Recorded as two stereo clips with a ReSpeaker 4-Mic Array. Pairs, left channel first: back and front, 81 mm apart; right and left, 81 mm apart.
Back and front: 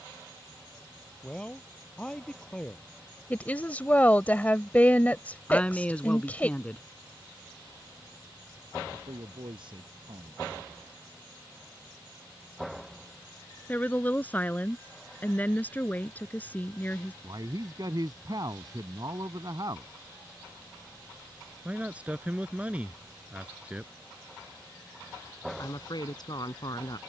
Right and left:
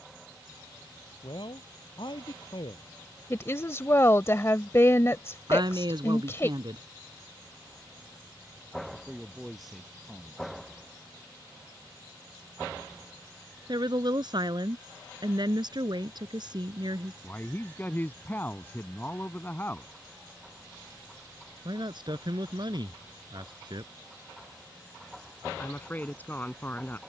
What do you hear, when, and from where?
1.2 s a man speaking: 100° right
3.3 s a woman speaking: 120° right
5.5 s a woman speaking: 105° left
8.9 s a man speaking: straight ahead
13.7 s a woman speaking: 110° left
17.2 s a man speaking: 25° right
21.6 s a man speaking: 75° left
25.6 s a woman speaking: 155° right